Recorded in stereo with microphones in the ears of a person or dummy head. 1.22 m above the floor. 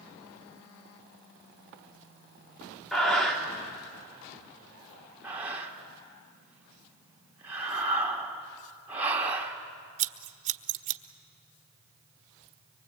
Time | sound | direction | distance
2.9 | breathing | 5° left (ahead or behind) | 2 m
5.2 | breathing | 10° right (ahead or behind) | 1.3 m
10.0 | scissors | 35° right (ahead or behind) | 1.2 m